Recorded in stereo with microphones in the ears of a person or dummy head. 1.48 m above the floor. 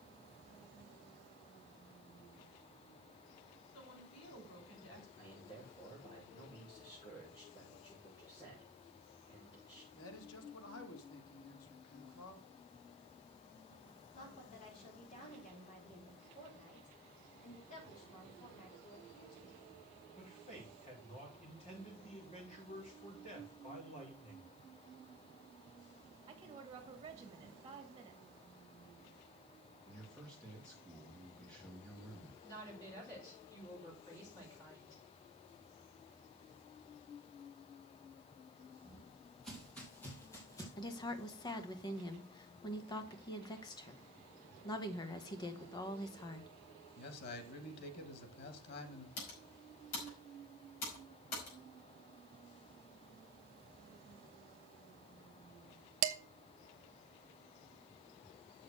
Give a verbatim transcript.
I am therefore by no means discouraged by what you have just said. And that is just what I was thinking, answered Pencroft. Thought but that I shall be down again by the end of the fortnight, and the devilish long fortnight will appear to me. But fate had not intended the adventurers for death by lightning. I can order up a regiment in five minutes. On your first day at school, you will be shown your room. Not a bit of it. You overpraise my kind. And his heart was sad within him when he thought that he had vexed her, loving her as he did with all his heart. Yes, I'd really take it as a pastime and...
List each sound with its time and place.
3.7 s a woman speaking: 85° left, 4.5 m
5.2 s a man speaking: 35° left (ahead or behind), 4.5 m
9.9 s a man speaking: 85° left, 2 m
14.1 s a woman speaking: 45° left (ahead or behind), 4.5 m
20.2 s a man speaking: 40° left (ahead or behind), 6 m
26.3 s a woman speaking: 15° right (ahead or behind), 2.5 m
29.9 s a man speaking: 10° left (ahead or behind), 2.5 m
32.4 s a woman speaking: 20° left (ahead or behind), 5.5 m
38.8 s footsteps: 5° right (ahead or behind), 3 m; by 40.7 s 25° left (ahead or behind), 3 m
40.8 s a woman speaking: 25° left (ahead or behind), 1.4 m
47.0 s a man speaking: 55° left (ahead or behind), 2.0 m
49.2 s typing on a keyboard: 55° left (ahead or behind), 5.5 m
56.0 s dishes clattering: 40° right (ahead or behind), 0.6 m